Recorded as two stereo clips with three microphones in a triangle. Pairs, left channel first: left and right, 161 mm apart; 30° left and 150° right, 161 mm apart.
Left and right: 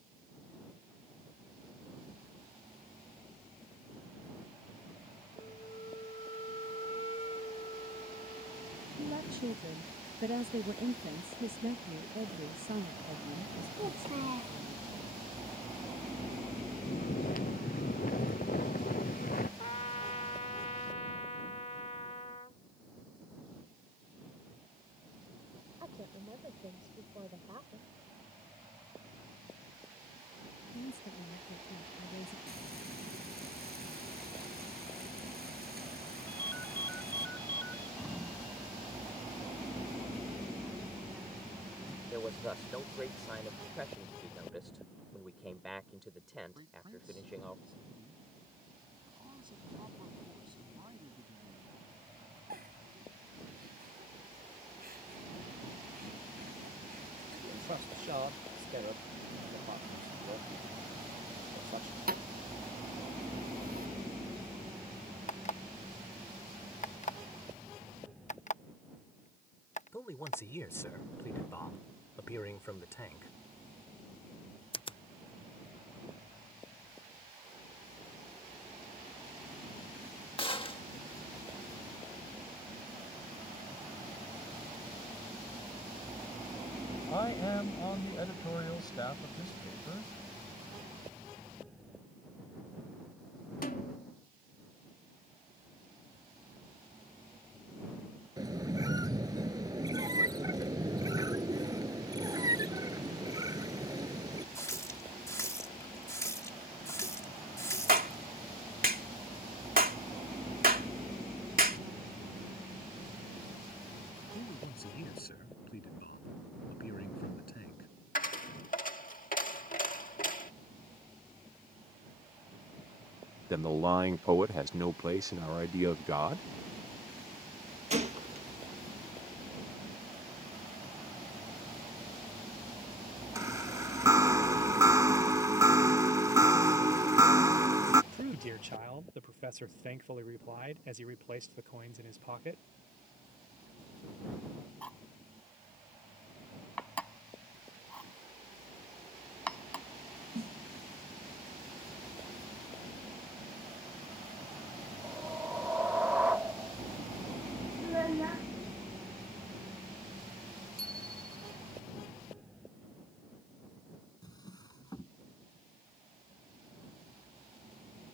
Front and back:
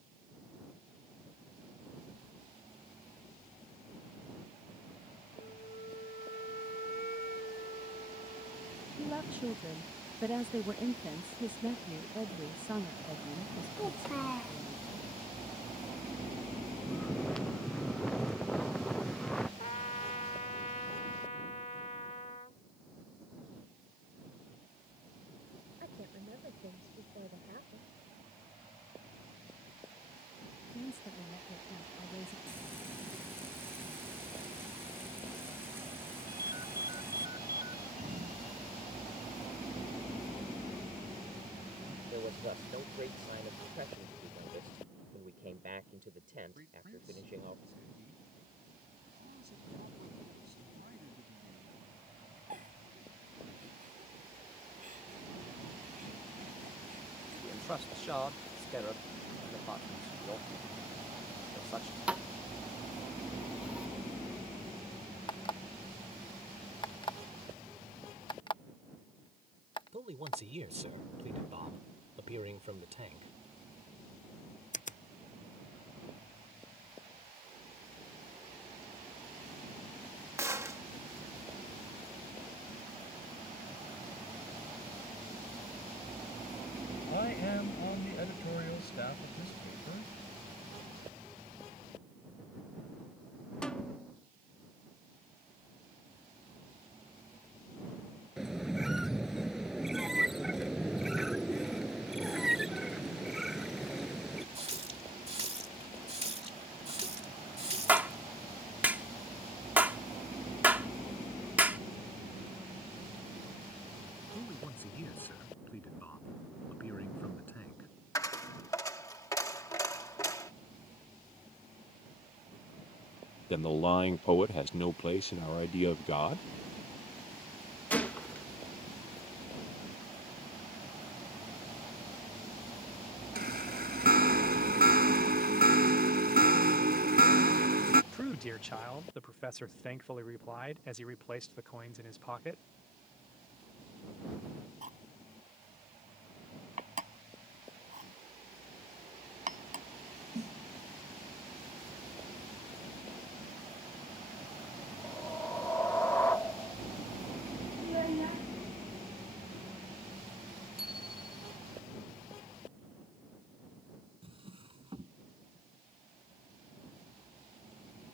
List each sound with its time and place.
5.4 s a flute: 40° left
9.0 s a woman speaking: 70° right
13.8 s a child speaking: 60° right
16.8 s snoring: 115° left
19.6 s a trumpet: 55° left
25.8 s a woman speaking: 155° right
30.7 s a woman speaking: 105° left
32.5 s frying: 75° right
36.3 s a ringtone: 10° left
38.0 s a sliding door: straight behind
42.1 s a man speaking: straight behind
46.5 s a man speaking: 150° right
52.5 s a giggle: 115° right
57.4 s a man speaking: 55° right
62.1 s a thud: 65° right
65.3 s an alarm clock: 80° left
69.9 s a man speaking: 165° left
74.7 s a finger snap: 45° left
80.4 s a gunshot: 140° left
87.1 s a man speaking: 25° left
93.6 s a snare drum: 115° left
98.4 s a squeak: 65° right
104.5 s a running tap: 160° left
107.9 s a clap: 70° right
114.3 s a man speaking: 110° left
118.2 s a dropped coin: 95° left
123.5 s a man speaking: 25° right
127.9 s a gunshot: 50° right
133.3 s a chime: 160° right
138.1 s a man speaking: 55° right
144.8 s cutlery clinking: 170° left
150.3 s a snare drum: 105° right
155.0 s a whoosh: 25° right
157.8 s a child speaking: 160° right
160.8 s a bicycle bell: 65° right
164.2 s a drawer: 155° left